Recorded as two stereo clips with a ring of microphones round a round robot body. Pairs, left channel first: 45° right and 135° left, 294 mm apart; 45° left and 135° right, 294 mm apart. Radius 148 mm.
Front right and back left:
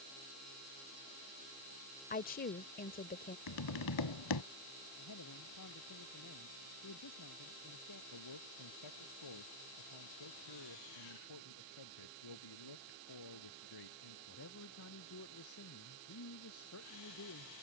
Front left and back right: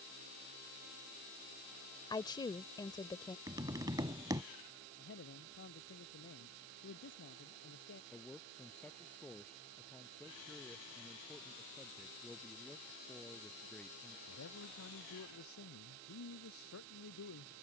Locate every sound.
2.1 s a woman speaking: 20° right
3.5 s tapping: 55° right
5.0 s a man speaking: 5° right
8.1 s a man speaking: 40° right
14.3 s a man speaking: straight ahead